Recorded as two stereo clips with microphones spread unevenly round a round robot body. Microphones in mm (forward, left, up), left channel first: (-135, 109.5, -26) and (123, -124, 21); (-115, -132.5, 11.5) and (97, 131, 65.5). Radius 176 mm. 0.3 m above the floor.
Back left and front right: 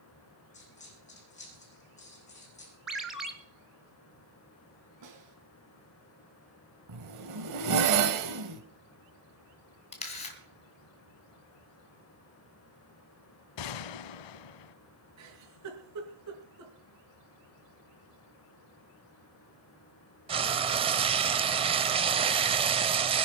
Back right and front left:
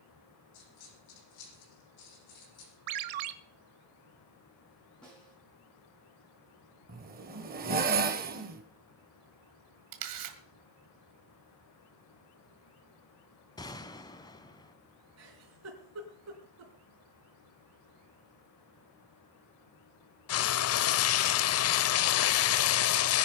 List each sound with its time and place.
0.5 s a dropped coin: 150° right, 6.5 m
2.9 s a ringtone: 50° left, 1.0 m
5.0 s a snare drum: 45° right, 4 m
6.9 s a zipper: 15° right, 1.9 m
9.9 s a camera shutter: 75° left, 2.0 m
13.6 s a gunshot: 155° left, 0.6 m
15.2 s a giggle: 5° left, 4.5 m
20.3 s frying: 120° right, 0.5 m